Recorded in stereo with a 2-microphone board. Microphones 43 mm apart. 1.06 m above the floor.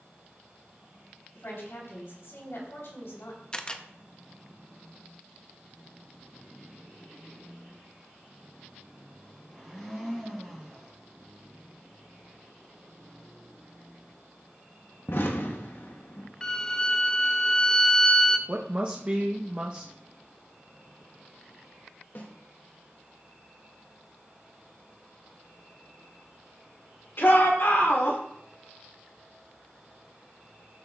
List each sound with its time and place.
1.4 s a woman speaking: 75° left (ahead or behind), 3.5 m
3.5 s a camera shutter: 25° left (ahead or behind), 0.6 m
9.5 s a blender: 10° left (ahead or behind), 3 m
15.1 s an explosion: 65° left (ahead or behind), 0.9 m
16.4 s a violin: 15° left (ahead or behind), 0.6 m
18.5 s a woman speaking: 30° right (ahead or behind), 0.8 m
22.1 s a snare drum: 55° left (ahead or behind), 2.0 m
27.2 s a shout: 65° left (ahead or behind), 3 m